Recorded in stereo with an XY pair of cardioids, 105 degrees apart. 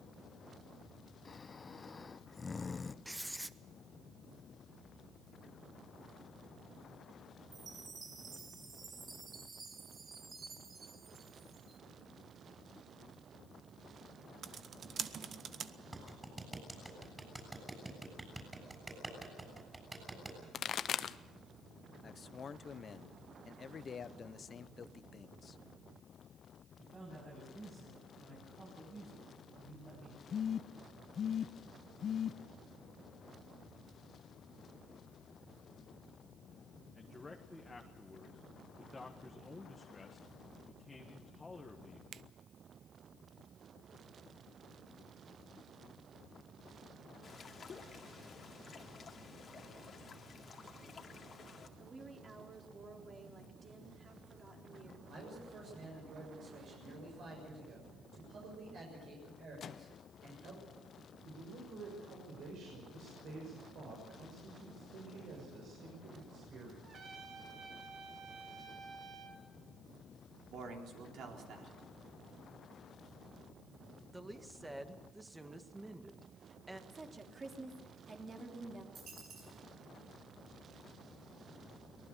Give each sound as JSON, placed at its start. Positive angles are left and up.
{"t": 1.2, "sound": "snoring", "azimuth_deg": 30, "distance_m": 0.5}
{"t": 3.0, "sound": "writing", "azimuth_deg": -10, "distance_m": 0.7}
{"t": 7.5, "sound": "a chime", "azimuth_deg": -40, "distance_m": 2.0}
{"t": 14.4, "sound": "typing on a keyboard", "azimuth_deg": -50, "distance_m": 0.9}
{"t": 15.9, "sound": "a clap", "azimuth_deg": -15, "distance_m": 7.0}
{"t": 20.5, "sound": "a pop", "azimuth_deg": 55, "distance_m": 0.7}
{"t": 22.0, "sound": "a man speaking", "azimuth_deg": 40, "distance_m": 0.8}
{"t": 26.8, "sound": "a man speaking", "azimuth_deg": -35, "distance_m": 8.5}
{"t": 30.3, "sound": "a phone buzzing", "azimuth_deg": 45, "distance_m": 0.6}
{"t": 37.0, "sound": "a man speaking", "azimuth_deg": 20, "distance_m": 1.6}
{"t": 42.1, "sound": "a finger snap", "azimuth_deg": -60, "distance_m": 0.5}
{"t": 47.2, "sound": "a bird", "azimuth_deg": 45, "distance_m": 2.0}
{"t": 51.8, "sound": "a woman speaking", "azimuth_deg": -35, "distance_m": 4.0}
{"t": 55.1, "sound": "a man speaking", "azimuth_deg": -65, "distance_m": 7.5}
{"t": 59.6, "sound": "a microwave", "azimuth_deg": 50, "distance_m": 0.6}
{"t": 61.2, "sound": "a man speaking", "azimuth_deg": -70, "distance_m": 6.0}
{"t": 66.8, "sound": "a trumpet", "azimuth_deg": -55, "distance_m": 2.5}
{"t": 70.5, "sound": "a man speaking", "azimuth_deg": -65, "distance_m": 4.0}
{"t": 74.1, "sound": "a woman speaking", "azimuth_deg": -15, "distance_m": 1.8}
{"t": 76.9, "sound": "a woman speaking", "azimuth_deg": -30, "distance_m": 3.0}
{"t": 79.0, "sound": "a dropped coin", "azimuth_deg": -65, "distance_m": 9.0}